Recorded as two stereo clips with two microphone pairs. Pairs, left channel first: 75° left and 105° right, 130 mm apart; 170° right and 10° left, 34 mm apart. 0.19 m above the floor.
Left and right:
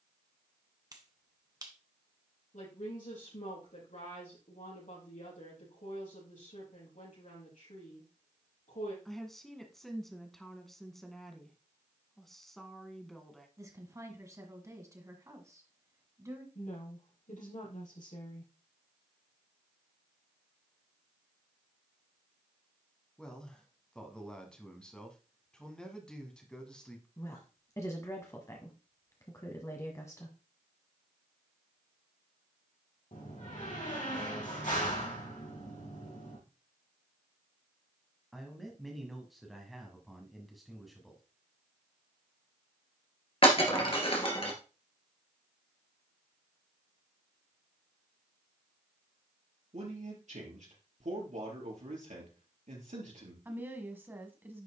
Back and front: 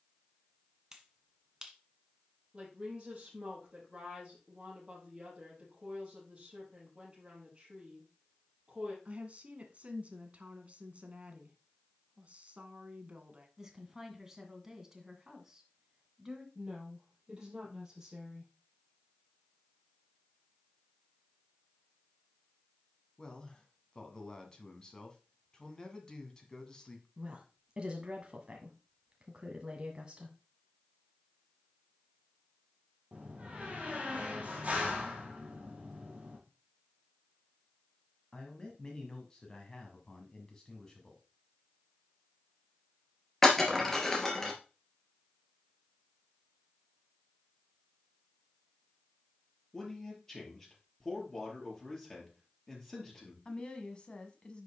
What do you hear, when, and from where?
0.9 s a finger snap: 55° right, 1.4 m
2.5 s a woman speaking: 75° left, 5 m
9.1 s a woman speaking: 10° right, 1.5 m
13.6 s a woman speaking: 55° right, 1.8 m
16.6 s a woman speaking: 85° left, 4 m
23.2 s a man speaking: 150° left, 1.7 m
27.2 s a woman speaking: 40° left, 1.2 m
33.1 s a door slam: 70° left, 3 m
38.3 s a man speaking: 165° left, 1.6 m
43.4 s breaking glass: 115° left, 2.5 m
49.7 s a man speaking: 90° right, 4 m
53.5 s a woman speaking: 165° right, 1.4 m